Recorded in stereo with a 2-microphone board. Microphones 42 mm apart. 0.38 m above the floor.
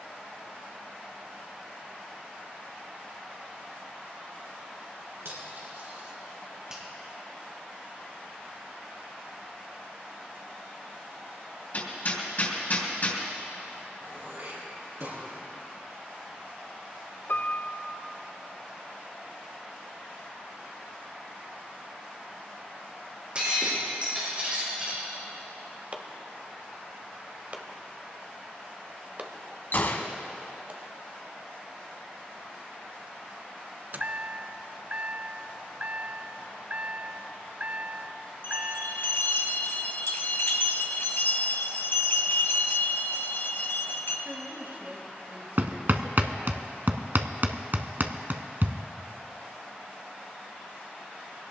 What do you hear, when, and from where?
5.2 s cutlery clinking: 70° right (ahead or behind), 3.5 m
6.7 s a finger snap: 15° right (ahead or behind), 2.5 m
11.7 s hammering: 45° left (ahead or behind), 3 m
14.0 s throat clearing: 85° right, 5.5 m
17.3 s a piano: 55° left (ahead or behind), 0.6 m
23.4 s breaking glass: 30° right (ahead or behind), 4.5 m
25.9 s chopping: 35° right (ahead or behind), 1.0 m
29.7 s a gunshot: 55° left (ahead or behind), 1.1 m
33.9 s a chime: 45° right (ahead or behind), 0.6 m
38.4 s a bell: 70° left (ahead or behind), 1.7 m
44.2 s a woman speaking: 60° right (ahead or behind), 3 m
45.6 s hammering: 55° right (ahead or behind), 0.8 m